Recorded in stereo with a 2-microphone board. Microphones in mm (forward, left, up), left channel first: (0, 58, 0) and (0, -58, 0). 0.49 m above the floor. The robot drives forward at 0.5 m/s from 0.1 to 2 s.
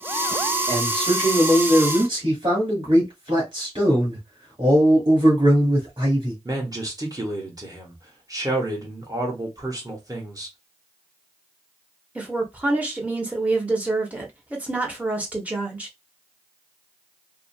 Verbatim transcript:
And searching among their roots, he found a great flat stone, all overgrown with ivy. Men gesticulated to him, shouted inaudible personal things. If we're punished, it means that we have deserved it. It's not for us to judge.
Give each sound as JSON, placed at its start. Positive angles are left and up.
{"t": 0.7, "sound": "a man speaking", "side_deg": -40, "distance_m": 1.6}
{"t": 6.5, "sound": "a man speaking", "side_deg": -30, "distance_m": 1.1}
{"t": 12.2, "sound": "a woman speaking", "side_deg": -15, "distance_m": 0.8}